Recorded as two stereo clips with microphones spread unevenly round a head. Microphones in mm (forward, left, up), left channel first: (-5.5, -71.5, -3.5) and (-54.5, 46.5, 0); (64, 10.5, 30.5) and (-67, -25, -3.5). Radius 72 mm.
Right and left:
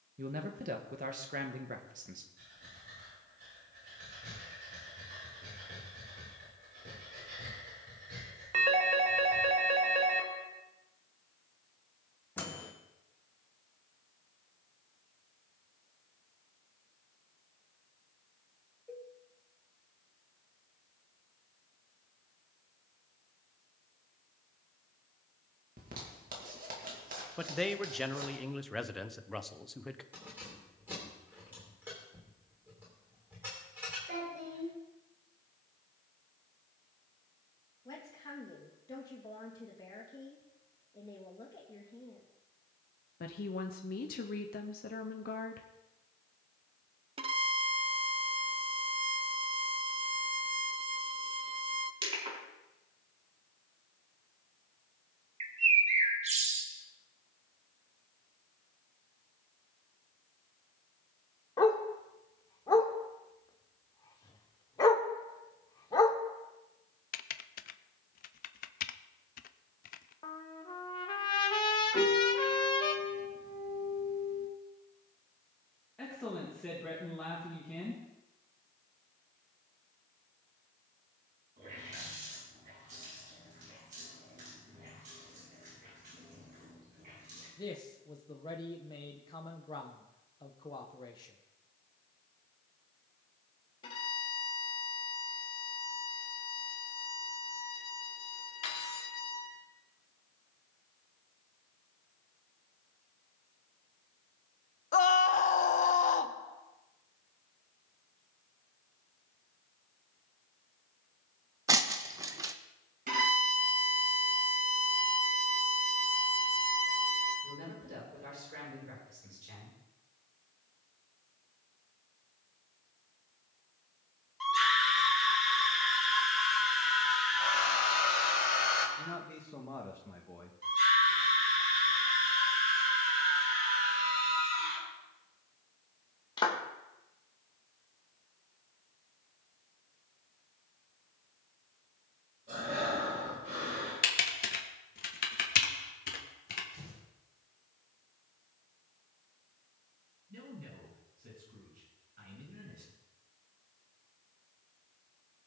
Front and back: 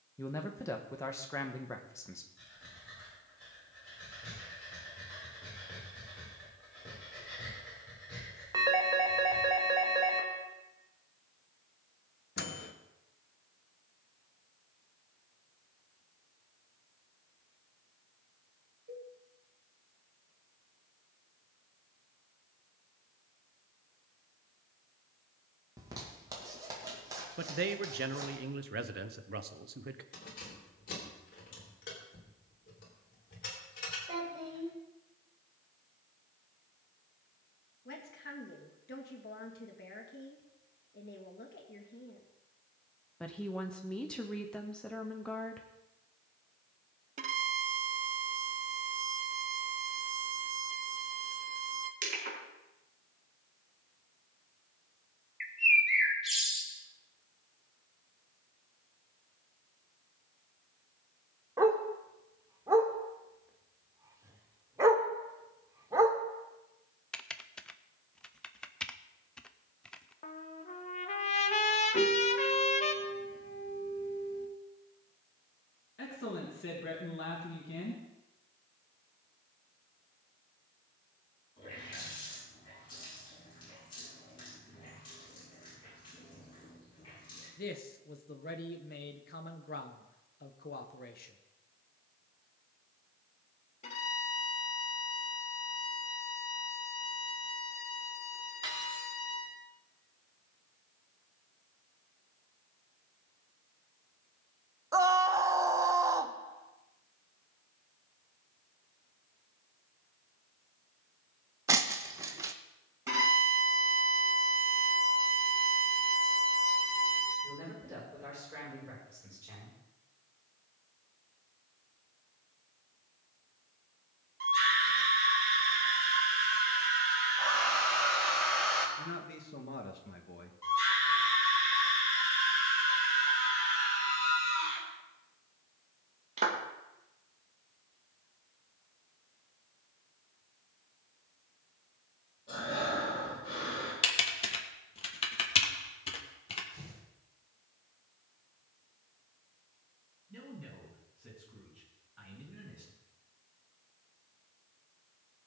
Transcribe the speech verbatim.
You'll never put up with our scrambling breakfast, miss. But they were generally English residents at Brussels who had... Daddy. What's coming? Don't you belong to the barricade? And they will look at your hand. But he wants me to read them, said Ermengarde. Excellent, said Breton, laughing again. This was the ready-made common ground of cooperation. You'll never put up with our scrambling breakfast, Miss Channing. Do not be so modest, my boy. No, no, said Scrooge. I am in earnest.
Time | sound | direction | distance
0.2 | a man speaking | 80° left | 1.2 m
2.4 | breathing | 95° left | 6.5 m
8.5 | a phone ringing | 125° left | 1.4 m
12.4 | a microwave | 10° left | 1.1 m
18.9 | a cowbell | 160° right | 2.5 m
25.8 | a zipper | 125° left | 2.5 m
27.4 | a man speaking | 155° right | 0.9 m
30.1 | keys jangling | 35° left | 3 m
34.1 | a child speaking | 130° left | 4.5 m
37.9 | a woman speaking | straight ahead | 2.5 m
43.2 | a woman speaking | 70° right | 0.9 m
47.2 | a violin | 150° left | 0.6 m
52.0 | crushing | 155° left | 4 m
55.4 | a bird | 95° left | 1.1 m
61.6 | a dog barking | 85° right | 1.3 m
67.1 | typing on a keyboard | 65° right | 0.5 m
70.2 | a trumpet | 10° right | 0.9 m
71.9 | a piano | 10° right | 3 m
76.0 | a man speaking | 20° left | 2.5 m
81.6 | a running tap | 70° left | 8.5 m
87.6 | a man speaking | straight ahead | 1.0 m
93.8 | a violin | 15° right | 2.5 m
98.6 | cutlery clinking | 100° right | 2.5 m
104.9 | a scream | 95° right | 0.9 m
111.7 | breaking glass | 120° left | 0.7 m
113.1 | a violin | 120° left | 6 m
117.4 | a man speaking | 120° left | 6 m
124.4 | a scream | 160° right | 2.5 m
127.4 | a hair dryer | 65° right | 3.5 m
129.0 | a man speaking | 10° left | 1.6 m
130.6 | a scream | 85° left | 6.5 m
136.4 | a clap | 120° right | 1.6 m
142.5 | breathing | 70° left | 6.5 m
144.0 | typing on a keyboard | 35° right | 1.4 m
146.7 | tearing paper | 120° left | 5 m
150.3 | a man speaking | 110° left | 7.5 m